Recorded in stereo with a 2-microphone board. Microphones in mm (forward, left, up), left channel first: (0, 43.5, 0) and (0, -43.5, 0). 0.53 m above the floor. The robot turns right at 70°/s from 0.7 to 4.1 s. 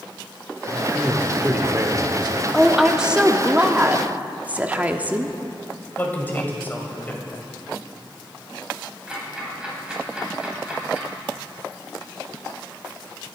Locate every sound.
0.7 s a man speaking: 150° left, 1.5 m; by 2.4 s 85° right, 1.5 m
2.5 s a woman speaking: centre (ahead or behind), 0.8 m; by 5.3 s 20° right (ahead or behind), 0.8 m
6.0 s a man speaking: 20° left (ahead or behind), 2.5 m
9.1 s ticking: 10° right (ahead or behind), 4 m